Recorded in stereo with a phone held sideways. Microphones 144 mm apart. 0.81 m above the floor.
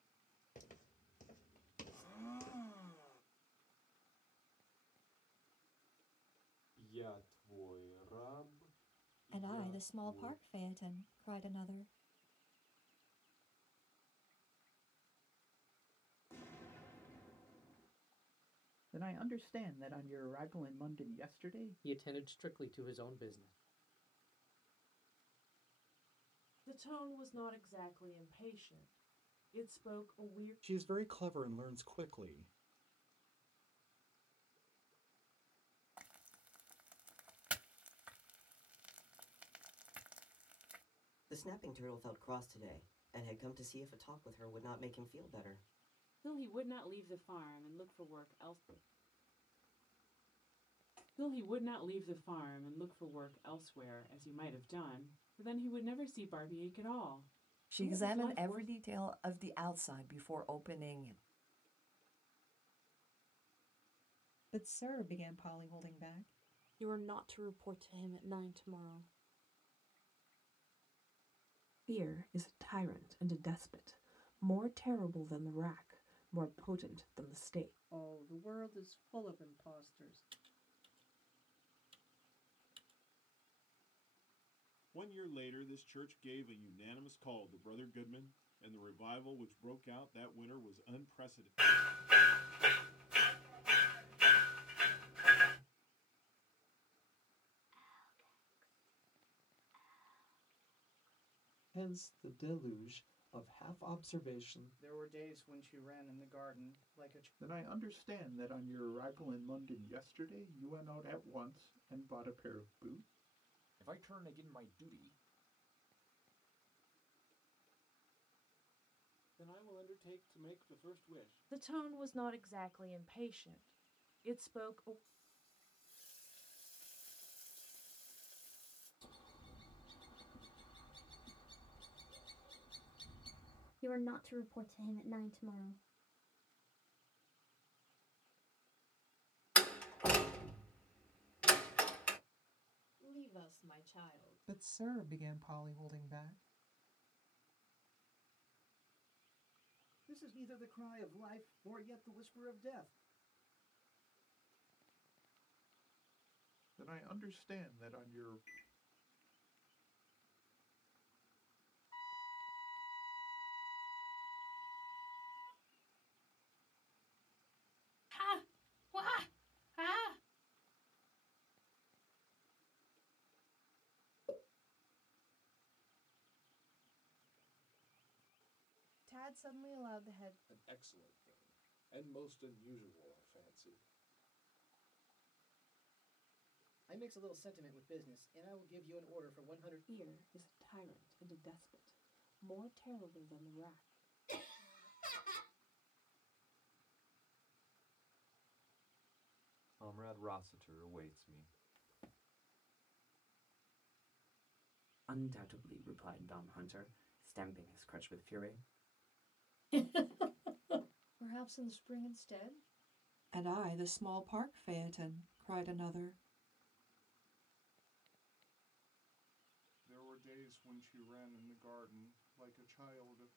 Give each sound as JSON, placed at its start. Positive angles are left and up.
{"t": 0.6, "sound": "footsteps", "side_deg": 60, "distance_m": 2.0}
{"t": 1.9, "sound": "a blender", "side_deg": 20, "distance_m": 0.5}
{"t": 6.8, "sound": "a man speaking", "side_deg": 35, "distance_m": 2.5}
{"t": 9.3, "sound": "a woman speaking", "side_deg": 45, "distance_m": 0.7}
{"t": 16.3, "sound": "an explosion", "side_deg": 15, "distance_m": 1.4}
{"t": 18.9, "sound": "a man speaking", "side_deg": -10, "distance_m": 0.5}
{"t": 21.8, "sound": "a man speaking", "side_deg": 30, "distance_m": 0.6}
{"t": 26.7, "sound": "a woman speaking", "side_deg": 35, "distance_m": 2.0}
{"t": 30.6, "sound": "a man speaking", "side_deg": -45, "distance_m": 0.6}
{"t": 36.0, "sound": "frying", "side_deg": -10, "distance_m": 0.5}
{"t": 41.3, "sound": "a man speaking", "side_deg": 25, "distance_m": 2.5}
{"t": 46.2, "sound": "a woman speaking", "side_deg": 25, "distance_m": 1.6}
{"t": 48.7, "sound": "a crack", "side_deg": -10, "distance_m": 2.0}
{"t": 51.2, "sound": "a woman speaking", "side_deg": 25, "distance_m": 1.5}
{"t": 57.7, "sound": "a woman speaking", "side_deg": -15, "distance_m": 0.6}
{"t": 64.5, "sound": "a woman speaking", "side_deg": 50, "distance_m": 0.8}
{"t": 66.8, "sound": "a woman speaking", "side_deg": -40, "distance_m": 0.5}
{"t": 71.9, "sound": "a woman speaking", "side_deg": -20, "distance_m": 0.7}
{"t": 77.9, "sound": "a woman speaking", "side_deg": 10, "distance_m": 0.8}
{"t": 80.3, "sound": "typing on a keyboard", "side_deg": -40, "distance_m": 0.7}
{"t": 84.9, "sound": "a man speaking", "side_deg": 55, "distance_m": 1.1}
{"t": 91.6, "sound": "hammering", "side_deg": -5, "distance_m": 1.7}
{"t": 97.7, "sound": "whispering", "side_deg": -5, "distance_m": 2.0}
{"t": 101.7, "sound": "a man speaking", "side_deg": 45, "distance_m": 1.5}
{"t": 104.8, "sound": "a man speaking", "side_deg": 0, "distance_m": 1.2}
{"t": 107.4, "sound": "a man speaking", "side_deg": -25, "distance_m": 1.3}
{"t": 113.8, "sound": "a man speaking", "side_deg": -25, "distance_m": 0.9}
{"t": 119.4, "sound": "a man speaking", "side_deg": 30, "distance_m": 1.7}
{"t": 121.5, "sound": "a woman speaking", "side_deg": -5, "distance_m": 0.7}
{"t": 125.0, "sound": "frying", "side_deg": 40, "distance_m": 1.4}
{"t": 129.0, "sound": "a bird", "side_deg": 35, "distance_m": 1.4}
{"t": 133.8, "sound": "a woman speaking", "side_deg": 20, "distance_m": 1.1}
{"t": 139.6, "sound": "a door slam", "side_deg": 10, "distance_m": 1.7}
{"t": 143.0, "sound": "a woman speaking", "side_deg": 50, "distance_m": 1.8}
{"t": 144.5, "sound": "a woman speaking", "side_deg": -30, "distance_m": 0.9}
{"t": 150.1, "sound": "a man speaking", "side_deg": 5, "distance_m": 1.3}
{"t": 156.8, "sound": "a man speaking", "side_deg": 0, "distance_m": 0.9}
{"t": 158.5, "sound": "a microwave", "side_deg": 50, "distance_m": 0.8}
{"t": 161.9, "sound": "a trumpet", "side_deg": 25, "distance_m": 2.5}
{"t": 168.1, "sound": "a scream", "side_deg": 0, "distance_m": 1.3}
{"t": 174.3, "sound": "a pop", "side_deg": 30, "distance_m": 2.5}
{"t": 179.1, "sound": "a woman speaking", "side_deg": -30, "distance_m": 0.7}
{"t": 180.5, "sound": "a man speaking", "side_deg": 40, "distance_m": 1.5}
{"t": 186.9, "sound": "a man speaking", "side_deg": -10, "distance_m": 1.3}
{"t": 189.9, "sound": "a woman speaking", "side_deg": 30, "distance_m": 1.2}
{"t": 194.3, "sound": "laughter", "side_deg": 65, "distance_m": 1.6}
{"t": 199.8, "sound": "a man speaking", "side_deg": -10, "distance_m": 1.5}
{"t": 201.8, "sound": "a crack", "side_deg": 35, "distance_m": 1.2}
{"t": 205.1, "sound": "a man speaking", "side_deg": -15, "distance_m": 1.5}
{"t": 209.7, "sound": "a giggle", "side_deg": 40, "distance_m": 1.3}
{"t": 211.2, "sound": "a woman speaking", "side_deg": 45, "distance_m": 1.2}
{"t": 213.3, "sound": "a woman speaking", "side_deg": -45, "distance_m": 0.8}
{"t": 219.9, "sound": "a man speaking", "side_deg": -25, "distance_m": 1.2}